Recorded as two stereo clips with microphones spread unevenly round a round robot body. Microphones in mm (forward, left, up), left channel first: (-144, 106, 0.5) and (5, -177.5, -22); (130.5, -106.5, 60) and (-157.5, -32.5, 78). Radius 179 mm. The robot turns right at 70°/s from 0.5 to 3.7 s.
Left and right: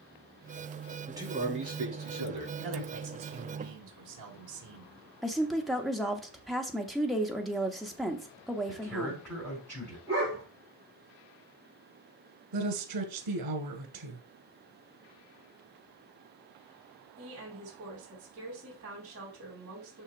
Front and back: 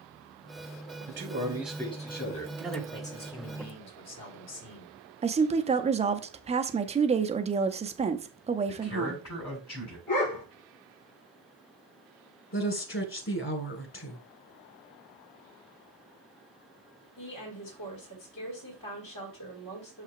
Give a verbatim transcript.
The two armies faced each other. In other places, human beings were seldom seen. I simply felt resolved to pass my two days' ordeal of suspense away from home. Character of Judith. Let us stretch the hour or two. He and his horse had scarcely found shelter amongst the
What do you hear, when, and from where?
1.1 s a man speaking: 150° right, 3 m; by 2.5 s 50° right, 3 m
2.6 s a man speaking: 110° right, 2 m; by 5.0 s 35° right, 2 m
5.2 s a woman speaking: 145° right, 0.8 m
8.7 s a man speaking: 35° left, 6 m
10.1 s a dog barking: 20° left, 4 m
12.5 s a woman speaking: 60° right, 2.5 m
17.2 s a woman speaking: 5° right, 3 m